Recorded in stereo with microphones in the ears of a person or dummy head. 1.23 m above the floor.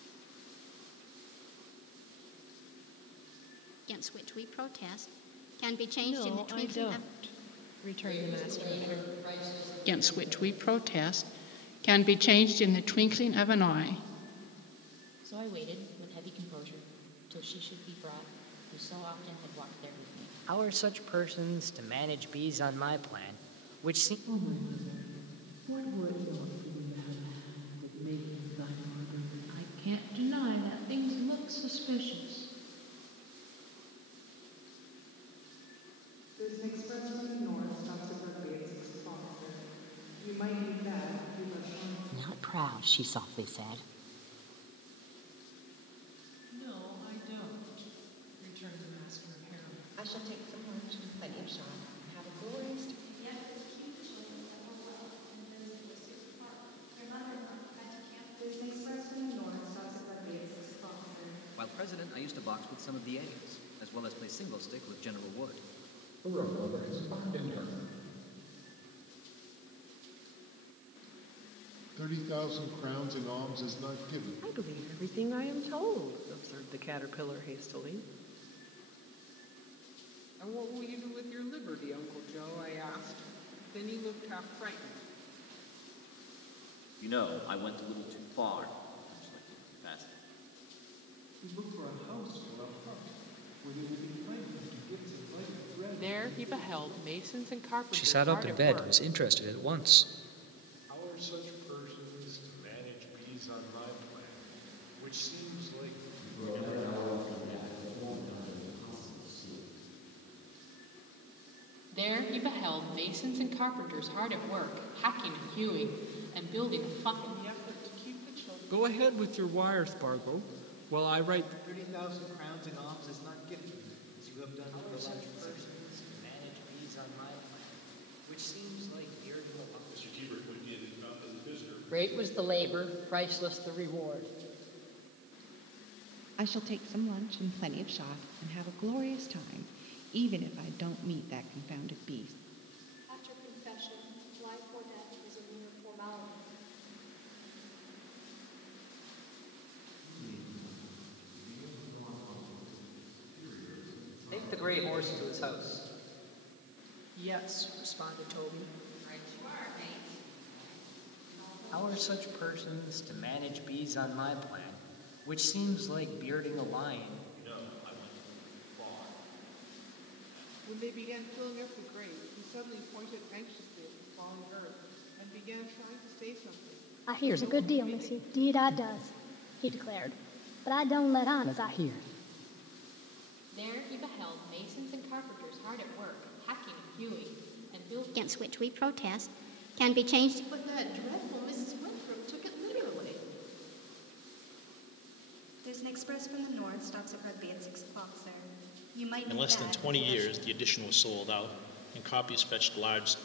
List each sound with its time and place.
3.9 s a woman speaking: 60° left (ahead or behind), 0.7 m
6.0 s a woman speaking: 30° left (ahead or behind), 0.7 m
8.0 s a woman speaking: 65° right (ahead or behind), 7.5 m
9.9 s a woman speaking: 40° left (ahead or behind), 0.6 m
15.2 s a woman speaking: 35° right (ahead or behind), 1.6 m
20.5 s a man speaking: 70° right (ahead or behind), 0.6 m
24.3 s a woman speaking: 75° right (ahead or behind), 2.5 m
29.5 s a woman speaking: 75° right (ahead or behind), 1.5 m
36.4 s a woman speaking: 20° left (ahead or behind), 5 m
42.1 s a woman speaking: 30° right (ahead or behind), 0.5 m
46.5 s a woman speaking: 55° right (ahead or behind), 7.5 m
50.0 s a woman speaking: 20° right (ahead or behind), 5 m
53.0 s a woman speaking: 55° right (ahead or behind), 10 m
58.4 s a woman speaking: 80° right, 4.5 m
61.6 s a man speaking: 60° left (ahead or behind), 1.2 m
66.2 s a man speaking: 30° right (ahead or behind), 3.5 m
72.0 s a man speaking: 20° right (ahead or behind), 1.7 m
74.4 s a woman speaking: 20° right (ahead or behind), 1.0 m
80.4 s a woman speaking: 5° right (ahead or behind), 2.0 m
87.0 s a man speaking: 55° left (ahead or behind), 1.4 m
91.4 s a man speaking: 40° right (ahead or behind), 3 m
96.0 s a woman speaking: 10° right (ahead or behind), 0.9 m
97.9 s a man speaking: 45° right (ahead or behind), 0.8 m
100.9 s a man speaking: 80° right, 4 m
106.2 s a man speaking: 30° left (ahead or behind), 8 m
111.9 s a woman speaking: 30° right (ahead or behind), 3 m
117.2 s a woman speaking: 30° right (ahead or behind), 4.5 m
118.7 s a man speaking: 70° right (ahead or behind), 0.9 m
121.6 s a man speaking: 5° right (ahead or behind), 4.5 m
124.7 s a man speaking: 80° right, 4 m
129.9 s a man speaking: 70° right (ahead or behind), 4.5 m
131.9 s a woman speaking: 15° right (ahead or behind), 1.5 m
136.4 s a woman speaking: 35° right (ahead or behind), 0.7 m
143.1 s a woman speaking: 40° right (ahead or behind), 4 m
150.0 s a man speaking: 60° right (ahead or behind), 9 m
154.3 s a man speaking: 10° left (ahead or behind), 3 m
157.2 s a woman speaking: 65° right (ahead or behind), 2 m
159.0 s a woman speaking: 80° right, 8.5 m
161.7 s a man speaking: 70° left (ahead or behind), 1.7 m
167.3 s a man speaking: 75° right (ahead or behind), 4.5 m
170.7 s a woman speaking: 40° right (ahead or behind), 1.7 m
177.1 s a woman speaking: 10° left (ahead or behind), 0.6 m
183.5 s a woman speaking: 35° right (ahead or behind), 2.5 m
188.2 s a woman speaking: 55° right (ahead or behind), 0.5 m
190.5 s a woman speaking: 85° right, 3.5 m
195.6 s a woman speaking: 85° right, 3 m
199.3 s a man speaking: 45° left (ahead or behind), 1.2 m